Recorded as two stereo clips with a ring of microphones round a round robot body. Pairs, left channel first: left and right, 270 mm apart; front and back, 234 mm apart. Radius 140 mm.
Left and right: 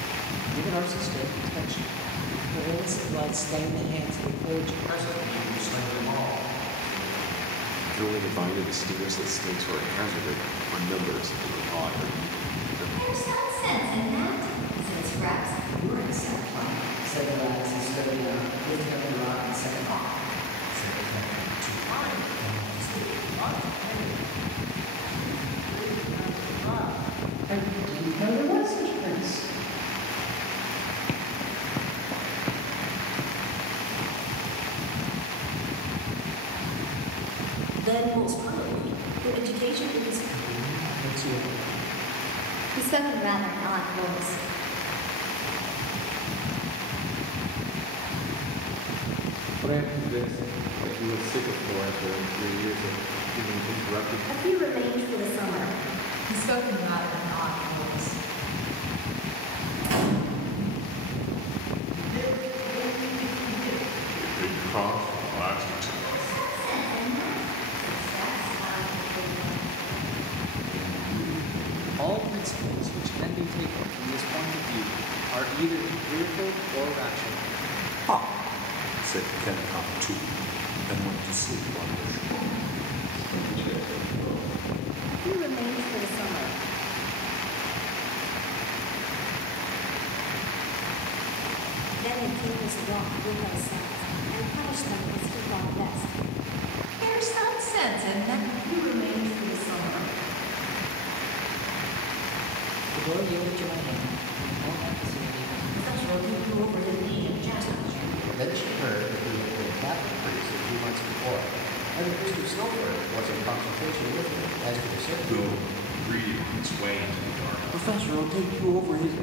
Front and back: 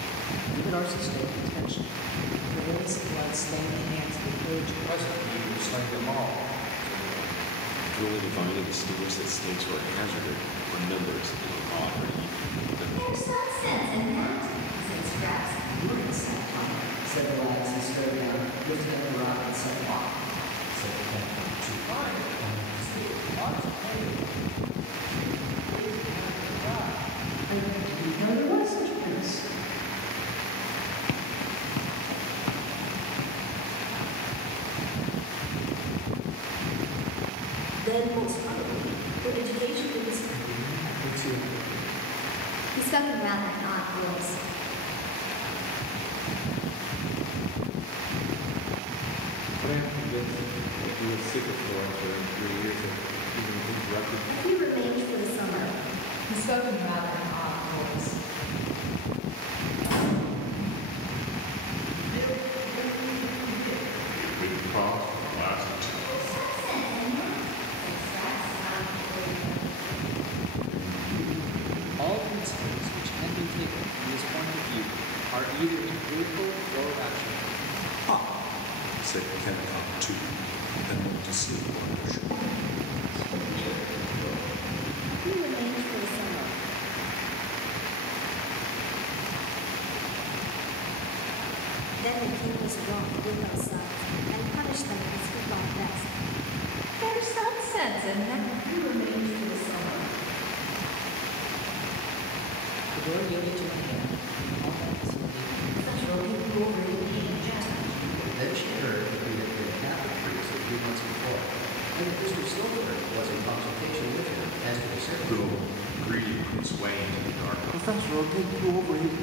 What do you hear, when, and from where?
0.5 s a man speaking: 35° right, 1.1 m
2.5 s a woman speaking: 35° right, 1.4 m
4.9 s a man speaking: 65° left, 2.5 m
7.9 s a man speaking: 25° right, 0.9 m
13.0 s a woman speaking: 60° right, 3.5 m
15.6 s a man speaking: 25° right, 3.5 m
19.9 s a man speaking: 115° right, 2.5 m
21.9 s a woman speaking: 60° left, 3 m
27.5 s a woman speaking: 25° right, 3 m
31.1 s footsteps: 25° left, 0.8 m; by 34.1 s 15° right, 2 m
37.8 s a woman speaking: 100° right, 1.6 m
40.3 s a man speaking: 75° right, 1.4 m
42.8 s a woman speaking: 35° right, 1.3 m
49.6 s a man speaking: 25° right, 0.8 m
54.3 s a woman speaking: 10° right, 1.8 m
56.3 s a woman speaking: 60° right, 2 m
59.8 s a gunshot: 50° right, 1.8 m
61.9 s a man speaking: 35° left, 4.5 m
64.1 s a man speaking: straight ahead, 1.3 m
66.0 s a woman speaking: 85° right, 2 m
70.7 s a man speaking: 10° left, 3 m
72.0 s a man speaking: 150° right, 0.8 m
78.1 s a man speaking: 10° right, 1.0 m
82.3 s a squeak: 55° left, 2 m
85.1 s a woman speaking: 160° left, 1.0 m
92.0 s a woman speaking: 35° left, 1.1 m
97.0 s a woman speaking: 95° right, 1.2 m
98.5 s a woman speaking: 70° right, 2 m
103.0 s a man speaking: 40° right, 1.2 m
105.7 s a man speaking: 45° right, 2 m
108.3 s a man speaking: 155° right, 1.3 m
115.3 s a man speaking: 75° right, 1.5 m
117.7 s a man speaking: 130° right, 0.9 m